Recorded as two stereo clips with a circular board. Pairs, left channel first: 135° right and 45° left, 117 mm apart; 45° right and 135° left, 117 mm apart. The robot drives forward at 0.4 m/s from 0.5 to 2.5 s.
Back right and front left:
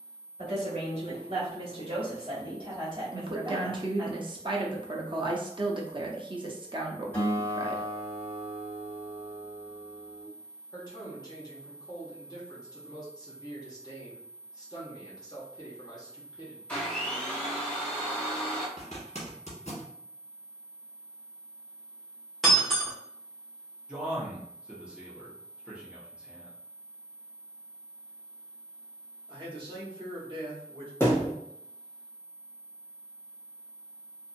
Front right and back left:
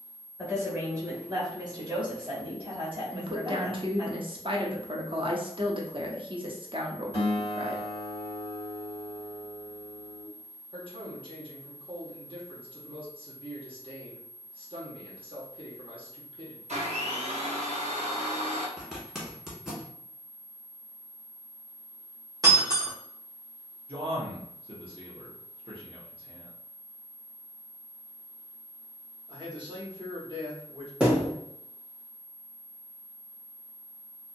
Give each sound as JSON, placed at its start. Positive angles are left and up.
{"t": 0.4, "sound": "a woman speaking", "azimuth_deg": 65, "distance_m": 1.8}
{"t": 3.1, "sound": "a woman speaking", "azimuth_deg": 90, "distance_m": 0.6}
{"t": 7.1, "sound": "a guitar", "azimuth_deg": 155, "distance_m": 2.0}
{"t": 10.7, "sound": "a man speaking", "azimuth_deg": 170, "distance_m": 1.1}
{"t": 16.7, "sound": "a blender", "azimuth_deg": 145, "distance_m": 0.8}
{"t": 18.8, "sound": "a zipper", "azimuth_deg": -140, "distance_m": 1.1}
{"t": 22.4, "sound": "breaking glass", "azimuth_deg": 140, "distance_m": 1.0}
{"t": 23.9, "sound": "a man speaking", "azimuth_deg": 125, "distance_m": 0.9}
{"t": 29.3, "sound": "a man speaking", "azimuth_deg": 90, "distance_m": 1.2}
{"t": 31.0, "sound": "a thud", "azimuth_deg": -160, "distance_m": 1.1}